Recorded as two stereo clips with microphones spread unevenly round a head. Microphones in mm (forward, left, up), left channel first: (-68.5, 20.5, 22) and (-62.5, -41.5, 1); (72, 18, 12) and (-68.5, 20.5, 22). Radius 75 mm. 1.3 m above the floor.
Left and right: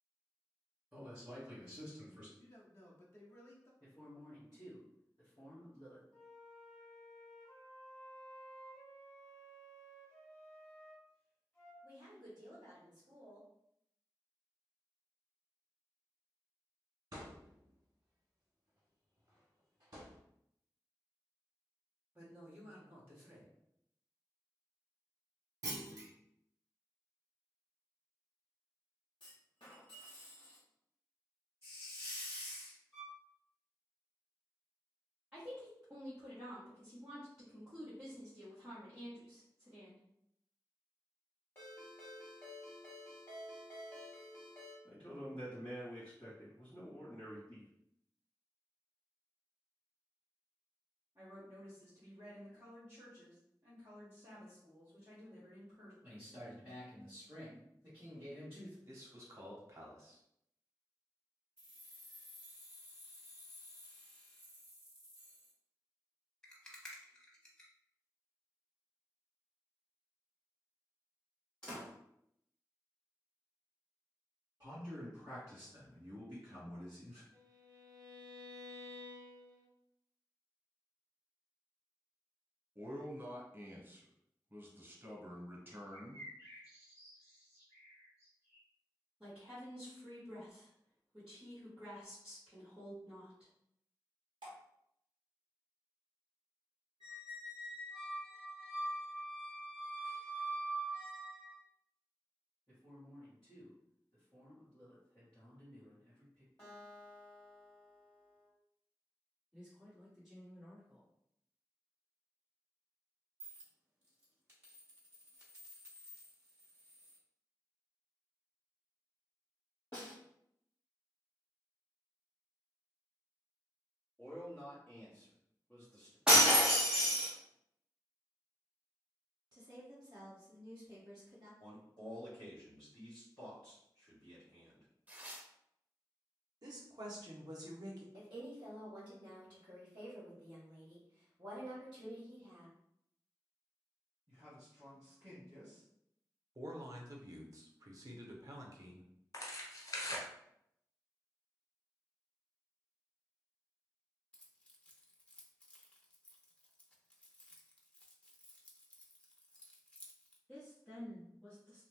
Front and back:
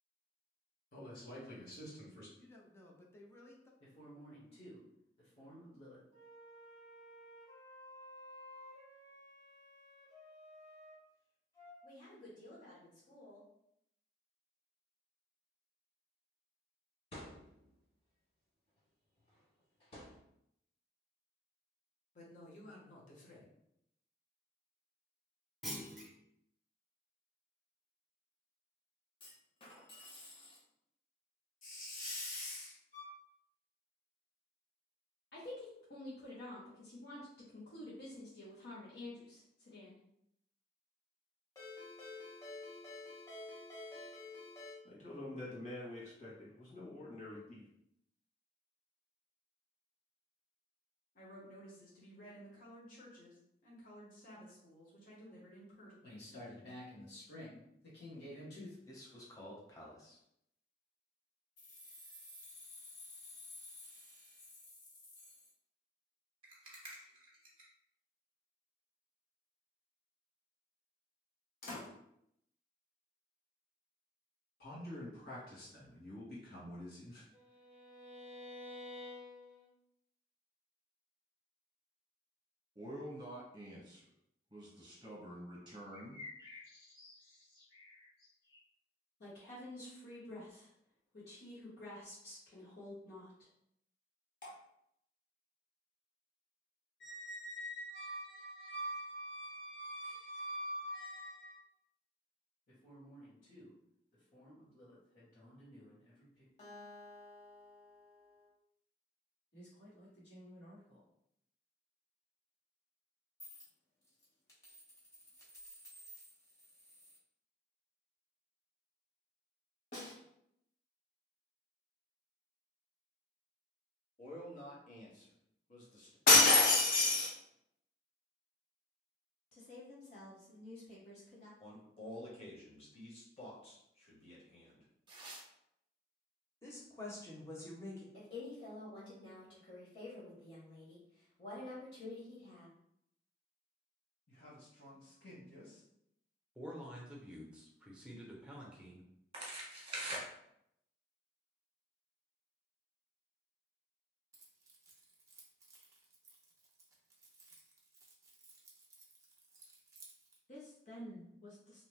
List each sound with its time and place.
0.9 s a man speaking: 20° right, 1.0 m; by 2.3 s 15° right, 1.9 m
2.4 s a man speaking: 45° left, 0.6 m
3.8 s a man speaking: 40° left, 1.1 m
6.1 s a flute: 55° left, 1.3 m
11.8 s a woman speaking: 45° right, 0.7 m
17.1 s a thud: 35° right, 1.5 m
22.1 s a man speaking: 30° right, 0.9 m
25.6 s a clunk: 90° right, 0.6 m
29.2 s a clunk: 55° left, 0.7 m
31.6 s a hiss: 20° left, 0.9 m
32.9 s a violin: 15° left, 1.5 m
35.3 s a woman speaking: 5° right, 0.7 m
41.5 s a ringtone: 65° left, 1.1 m
44.9 s a man speaking: 40° left, 1.5 m
51.1 s a woman speaking: 30° right, 1.0 m
56.0 s a man speaking: 15° right, 1.0 m
58.9 s a man speaking: 65° right, 0.8 m
61.6 s keys jangling: 5° right, 1.6 m
66.4 s a rattle: 145° left, 0.8 m
71.6 s a door slam: 20° left, 1.1 m
74.6 s a man speaking: 30° right, 1.5 m
77.3 s a violin: 125° right, 0.7 m
82.8 s a man speaking: 120° right, 1.0 m
85.9 s a bird: 10° right, 1.6 m
89.2 s a woman speaking: 5° right, 1.3 m
94.4 s dripping: 40° right, 0.8 m
97.0 s a squeak: 20° right, 0.9 m
102.7 s a man speaking: 25° left, 1.5 m
106.6 s a guitar: 35° left, 1.5 m
109.5 s a man speaking: 5° left, 1.6 m
113.4 s a dropped coin: 40° right, 0.8 m
119.9 s a snare drum: 25° left, 1.6 m
124.2 s a man speaking: 15° left, 1.0 m
126.3 s breaking glass: 10° left, 0.5 m
129.5 s a woman speaking: 50° right, 1.0 m
131.6 s a man speaking: 50° left, 1.1 m
135.1 s tearing paper: 125° right, 0.6 m
136.6 s a woman speaking: 75° right, 0.7 m
138.1 s a woman speaking: 50° right, 0.8 m
144.3 s a man speaking: 40° right, 1.1 m
146.6 s a man speaking: 95° right, 0.6 m
149.3 s tearing paper: 130° left, 1.0 m
154.3 s keys jangling: 125° left, 0.5 m
160.5 s a woman speaking: 10° left, 0.7 m